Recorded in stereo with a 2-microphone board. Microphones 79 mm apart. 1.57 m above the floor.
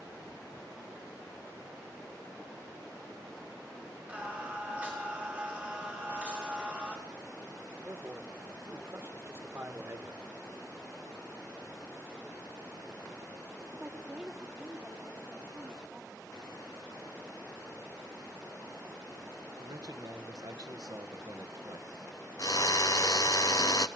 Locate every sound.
4.1 s singing: 20° right (ahead or behind), 6 m
7.9 s a man speaking: 35° right (ahead or behind), 2.0 m
13.7 s a woman speaking: 25° right (ahead or behind), 1.6 m
19.6 s a man speaking: 60° right (ahead or behind), 1.5 m
22.4 s a drill: 50° left (ahead or behind), 0.9 m